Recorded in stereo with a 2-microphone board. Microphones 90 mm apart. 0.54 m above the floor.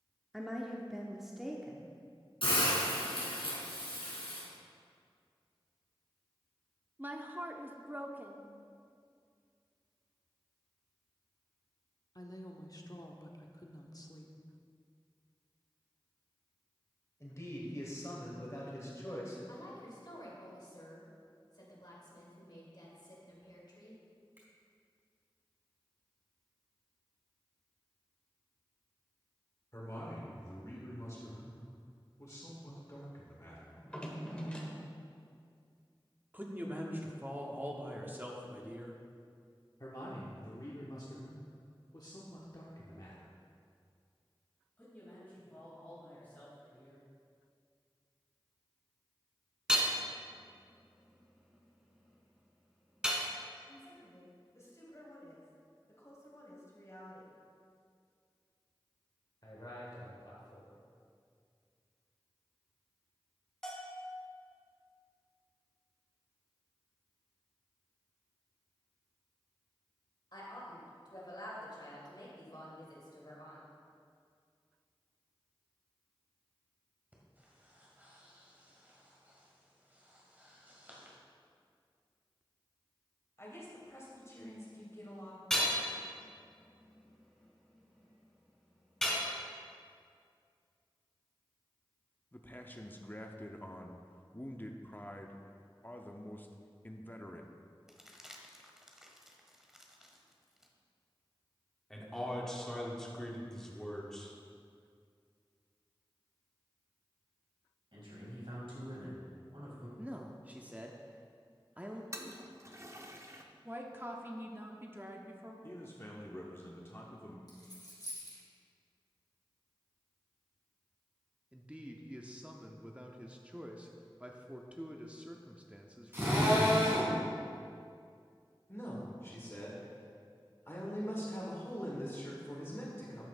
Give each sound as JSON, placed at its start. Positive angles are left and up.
{"t": 0.3, "sound": "a woman speaking", "side_deg": -5, "distance_m": 0.8}
{"t": 2.4, "sound": "a hiss", "side_deg": 70, "distance_m": 3.0}
{"t": 7.0, "sound": "a woman speaking", "side_deg": -20, "distance_m": 0.8}
{"t": 12.2, "sound": "a woman speaking", "side_deg": 40, "distance_m": 0.9}
{"t": 17.2, "sound": "a man speaking", "side_deg": 35, "distance_m": 2.5}
{"t": 19.5, "sound": "a woman speaking", "side_deg": 50, "distance_m": 2.5}
{"t": 24.4, "sound": "a finger snap", "side_deg": -25, "distance_m": 4.0}
{"t": 29.7, "sound": "a man speaking", "side_deg": 35, "distance_m": 2.0}
{"t": 33.8, "sound": "a drawer", "side_deg": 10, "distance_m": 1.3}
{"t": 36.3, "sound": "a man speaking", "side_deg": -20, "distance_m": 1.1}
{"t": 39.8, "sound": "a man speaking", "side_deg": 40, "distance_m": 1.1}
{"t": 44.8, "sound": "a man speaking", "side_deg": 15, "distance_m": 4.0}
{"t": 49.7, "sound": "hammering", "side_deg": -10, "distance_m": 1.6}
{"t": 53.7, "sound": "a woman speaking", "side_deg": 35, "distance_m": 2.5}
{"t": 59.4, "sound": "a man speaking", "side_deg": 50, "distance_m": 2.0}
{"t": 63.6, "sound": "a bell", "side_deg": 10, "distance_m": 1.9}
{"t": 70.3, "sound": "a woman speaking", "side_deg": 50, "distance_m": 3.0}
{"t": 77.1, "sound": "breathing", "side_deg": -20, "distance_m": 2.0}
{"t": 83.4, "sound": "a woman speaking", "side_deg": 30, "distance_m": 3.0}
{"t": 85.5, "sound": "hammering", "side_deg": 5, "distance_m": 3.0}
{"t": 92.3, "sound": "a man speaking", "side_deg": 20, "distance_m": 0.7}
{"t": 97.9, "sound": "crumpling", "side_deg": -5, "distance_m": 1.1}
{"t": 101.9, "sound": "a man speaking", "side_deg": 5, "distance_m": 1.5}
{"t": 107.9, "sound": "a man speaking", "side_deg": -70, "distance_m": 3.5}
{"t": 110.0, "sound": "a man speaking", "side_deg": -15, "distance_m": 0.6}
{"t": 112.1, "sound": "a toilet flushing", "side_deg": -35, "distance_m": 0.7}
{"t": 113.7, "sound": "a woman speaking", "side_deg": -25, "distance_m": 1.0}
{"t": 115.6, "sound": "a man speaking", "side_deg": 25, "distance_m": 1.0}
{"t": 117.5, "sound": "a dropped coin", "side_deg": 45, "distance_m": 3.0}
{"t": 121.5, "sound": "a man speaking", "side_deg": -15, "distance_m": 0.7}
{"t": 126.1, "sound": "a drill", "side_deg": -30, "distance_m": 3.5}
{"t": 128.7, "sound": "a man speaking", "side_deg": 30, "distance_m": 2.0}